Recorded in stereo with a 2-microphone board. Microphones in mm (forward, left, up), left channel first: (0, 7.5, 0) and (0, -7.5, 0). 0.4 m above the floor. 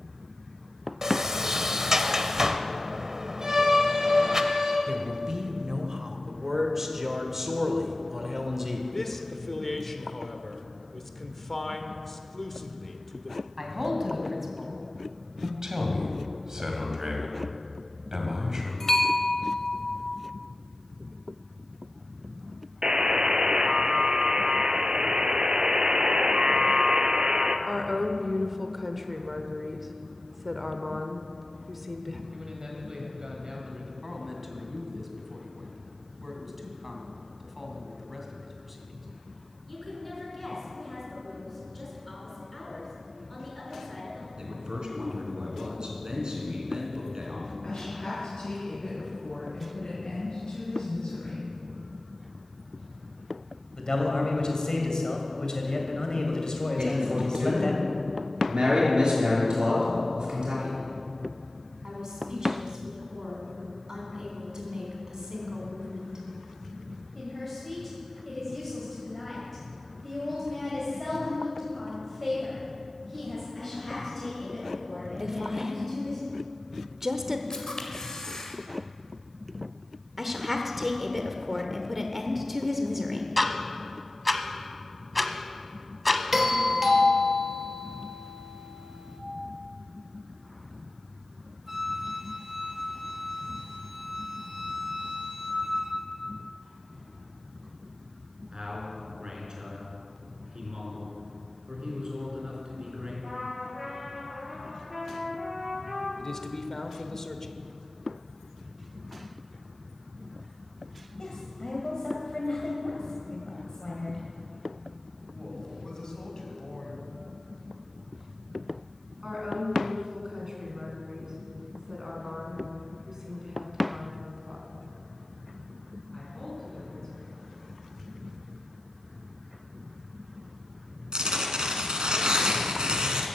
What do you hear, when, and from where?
1.0 s a sliding door: 35° right (ahead or behind), 0.8 m
3.4 s a violin: 50° right (ahead or behind), 4 m
4.9 s a woman speaking: 50° right (ahead or behind), 1.4 m
6.3 s a man speaking: 25° right (ahead or behind), 1.5 m
8.9 s a man speaking: 15° left (ahead or behind), 1.0 m
13.6 s a man speaking: 20° right (ahead or behind), 2.5 m
15.4 s a man speaking: 40° right (ahead or behind), 2.5 m
18.8 s a bell: 30° left (ahead or behind), 0.9 m
22.8 s a buzzer: 80° right, 1.1 m
27.7 s a woman speaking: 15° right (ahead or behind), 0.9 m
32.3 s a man speaking: 55° right (ahead or behind), 1.8 m
34.0 s a man speaking: 10° right (ahead or behind), 2.5 m
39.7 s a woman speaking: 5° left (ahead or behind), 5.5 m
44.4 s a man speaking: 60° right (ahead or behind), 3.5 m
47.6 s a woman speaking: 75° left (ahead or behind), 5.5 m
53.8 s a man speaking: 50° left (ahead or behind), 2.5 m
56.8 s a man speaking: 80° right, 5.5 m
61.8 s a woman speaking: 45° right (ahead or behind), 4 m
67.2 s a woman speaking: centre (ahead or behind), 2.5 m
73.5 s a woman speaking: 25° left (ahead or behind), 4.5 m
75.2 s a woman speaking: 30° right (ahead or behind), 0.9 m
77.5 s a camera shutter: 45° left (ahead or behind), 1.8 m
80.2 s a woman speaking: 15° right (ahead or behind), 1.1 m
83.4 s ticking: 5° right (ahead or behind), 0.9 m
86.3 s a doorbell: 20° right (ahead or behind), 1.7 m
91.7 s a flute: 20° right (ahead or behind), 5 m
98.5 s a man speaking: 60° right (ahead or behind), 4 m
103.2 s a trumpet: 10° right (ahead or behind), 3.5 m
106.2 s a man speaking: 30° left (ahead or behind), 1.1 m
111.2 s a woman speaking: 50° left (ahead or behind), 1.9 m
115.3 s a woman speaking: 50° left (ahead or behind), 3.5 m
119.2 s a woman speaking: 40° right (ahead or behind), 3.5 m
126.1 s a man speaking: 45° left (ahead or behind), 5 m
131.1 s tearing paper: 85° right, 1.6 m